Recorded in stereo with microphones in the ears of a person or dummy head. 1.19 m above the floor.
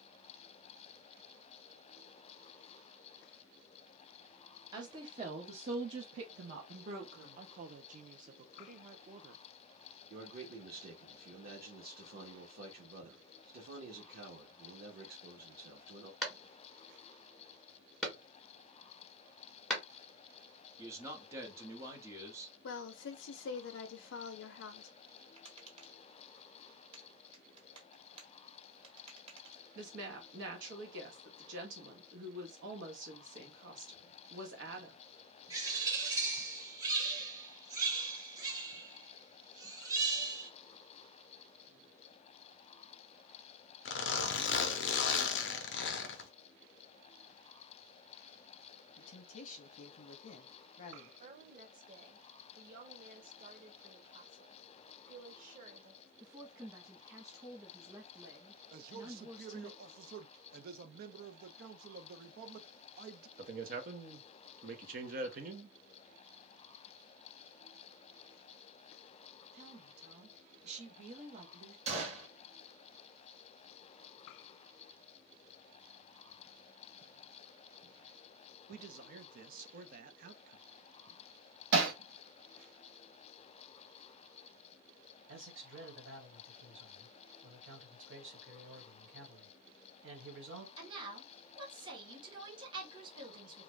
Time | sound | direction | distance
4.7 | a woman speaking | 25° right (ahead or behind) | 1.2 m
7.4 | a woman speaking | 40° right (ahead or behind) | 0.5 m
10.1 | a man speaking | 55° right (ahead or behind) | 1.0 m
16.2 | a clap | centre (ahead or behind) | 1.2 m
20.8 | a man speaking | 20° right (ahead or behind) | 0.8 m
22.6 | a woman speaking | 75° left (ahead or behind) | 0.5 m
25.4 | tapping | 35° right (ahead or behind) | 1.2 m
29.8 | a woman speaking | 75° right (ahead or behind) | 1.1 m
35.5 | a bird | 20° right (ahead or behind) | 1.2 m
43.9 | a zipper | 55° left (ahead or behind) | 0.5 m
49.0 | a man speaking | 40° left (ahead or behind) | 0.5 m
51.2 | a woman speaking | 45° right (ahead or behind) | 0.9 m
56.2 | a woman speaking | 20° right (ahead or behind) | 0.9 m
58.7 | a man speaking | 55° right (ahead or behind) | 0.5 m
63.4 | a man speaking | 50° right (ahead or behind) | 0.8 m
69.5 | a woman speaking | 40° right (ahead or behind) | 1.0 m
71.9 | a gunshot | 40° right (ahead or behind) | 1.3 m
78.7 | a man speaking | 50° right (ahead or behind) | 0.6 m
81.7 | hammering | 65° right (ahead or behind) | 0.8 m
85.3 | a man speaking | 70° right (ahead or behind) | 1.7 m
90.8 | a woman speaking | 30° right (ahead or behind) | 1.3 m